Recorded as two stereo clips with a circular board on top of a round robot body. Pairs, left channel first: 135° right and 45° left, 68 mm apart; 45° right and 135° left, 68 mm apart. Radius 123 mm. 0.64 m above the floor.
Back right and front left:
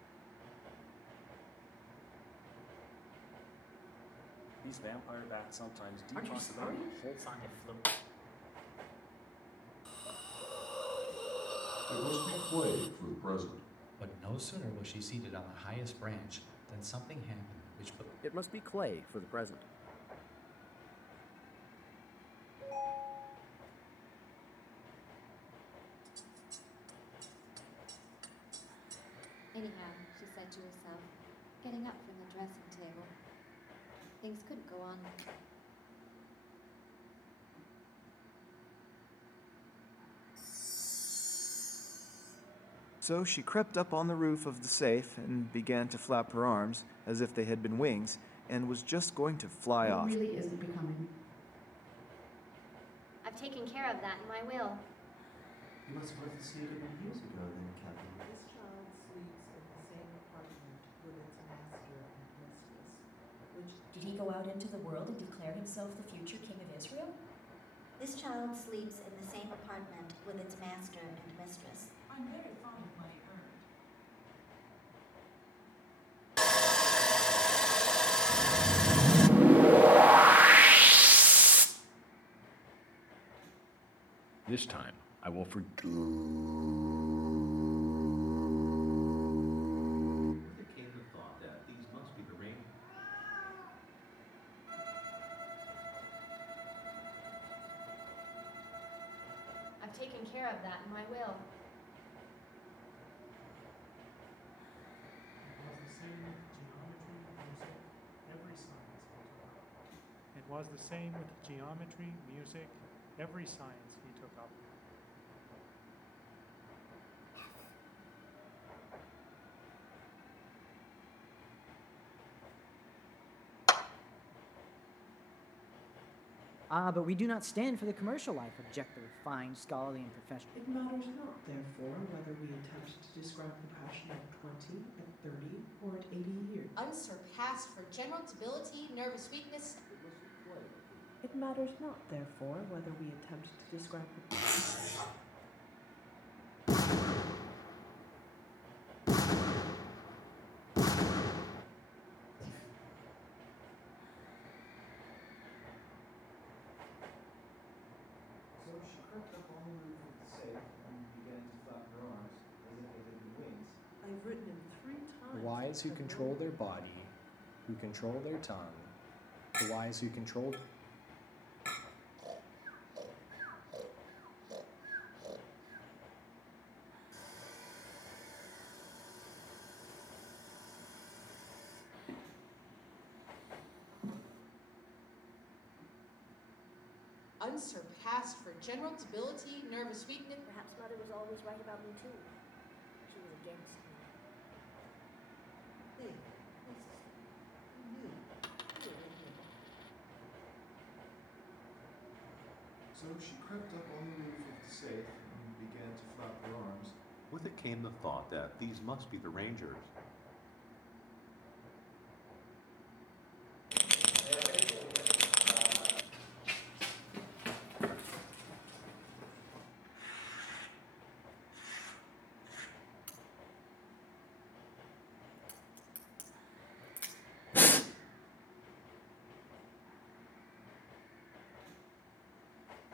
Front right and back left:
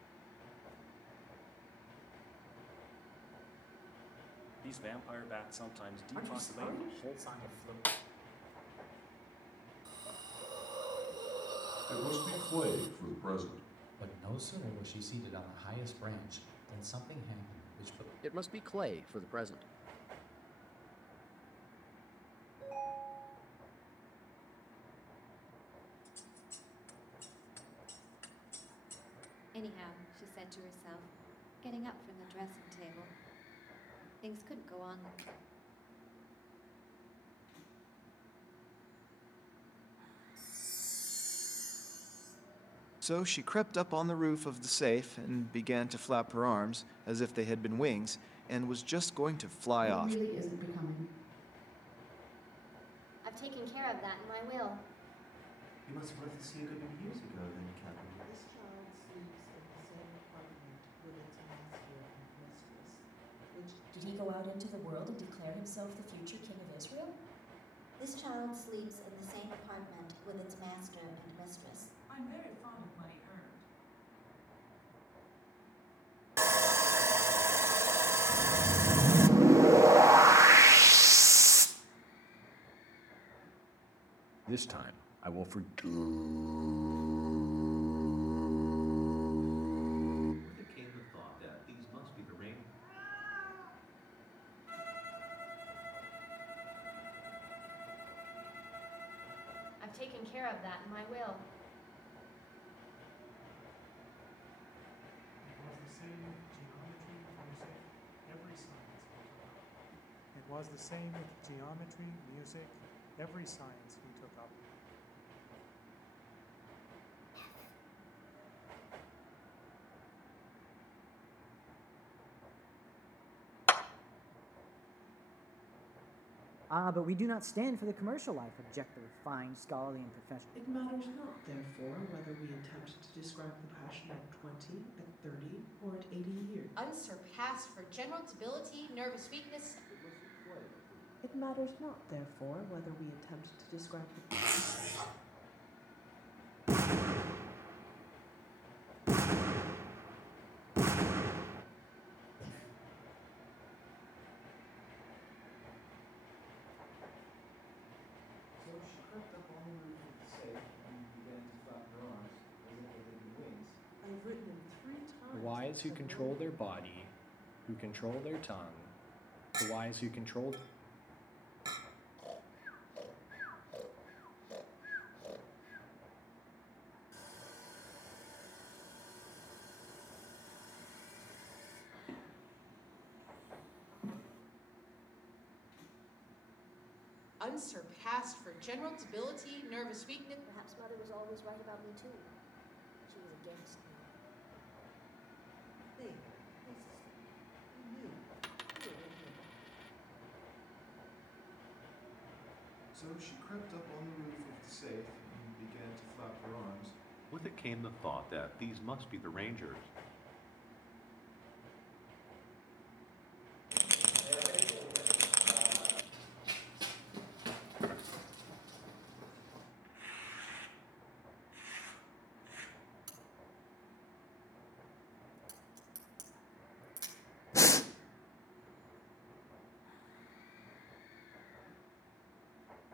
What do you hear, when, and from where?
4.6 s a man speaking: 130° right, 1.7 m
6.2 s a man speaking: 155° left, 3.5 m
7.8 s a snare drum: 90° right, 0.9 m
9.8 s a hiss: 145° left, 1.2 m
11.9 s a man speaking: 130° right, 5.5 m
14.0 s a man speaking: 135° left, 3.5 m
18.2 s a man speaking: 155° right, 0.5 m
22.6 s a ringtone: 150° right, 6 m
26.1 s scissors: 10° left, 1.3 m
29.5 s a woman speaking: 135° right, 2.5 m
35.2 s a finger snap: 105° right, 9.5 m
40.4 s a chime: 130° right, 6.5 m
43.0 s a man speaking: 140° right, 0.5 m
49.8 s a woman speaking: 175° left, 6 m
53.2 s a woman speaking: 125° left, 2.5 m
55.9 s a man speaking: 125° right, 6 m
58.3 s a woman speaking: 165° left, 2.5 m
63.9 s a woman speaking: 165° left, 4.5 m
68.0 s a woman speaking: 150° left, 5 m
72.1 s a woman speaking: 100° right, 7.5 m
76.4 s sawing: 150° left, 0.9 m
78.3 s a whoosh: 110° left, 1.4 m
84.5 s a man speaking: 160° left, 0.9 m
85.8 s singing: 30° left, 1.7 m
90.4 s a man speaking: 140° right, 9.5 m
92.7 s a cat meowing: 155° right, 2 m
94.7 s a violin: 70° left, 1.9 m
99.8 s a woman speaking: 125° right, 4 m
105.4 s a man speaking: 135° right, 9 m
110.3 s a man speaking: 20° right, 1.1 m
117.3 s whispering: 85° right, 4 m
123.7 s a clap: 105° right, 0.7 m
126.7 s a man speaking: 135° left, 0.6 m
130.6 s a woman speaking: 135° right, 9 m
136.8 s a woman speaking: 150° right, 4 m
139.9 s a man speaking: 120° right, 3.5 m
141.2 s a woman speaking: 80° right, 1.3 m
144.3 s a zipper: 170° right, 2.5 m
146.7 s an explosion: 170° right, 0.5 m
152.4 s breathing: 105° right, 8 m
158.6 s a man speaking: 95° right, 4 m
164.0 s a woman speaking: 165° left, 3.5 m
165.3 s a man speaking: 110° right, 1.2 m
169.5 s a clink: 160° left, 3 m
172.2 s snoring: 25° left, 1.7 m
177.1 s sawing: 100° right, 6 m
181.9 s footsteps: 145° right, 1.1 m; by 184.4 s 60° left, 1.8 m
187.4 s a woman speaking: 145° right, 3 m
190.5 s a woman speaking: 160° left, 3 m
196.0 s a man speaking: 135° right, 3 m
198.4 s a dropped coin: 135° right, 1.1 m
202.9 s a man speaking: 135° right, 7 m
207.3 s a man speaking: 115° right, 1.5 m
213.7 s a bell: 155° left, 1.4 m
216.1 s running footsteps: 145° left, 3.5 m; by 219.7 s straight behind, 3 m
219.8 s tearing paper: 165° right, 3 m
223.1 s a crack: 155° left, 3.5 m
227.5 s breathing: 75° right, 1.0 m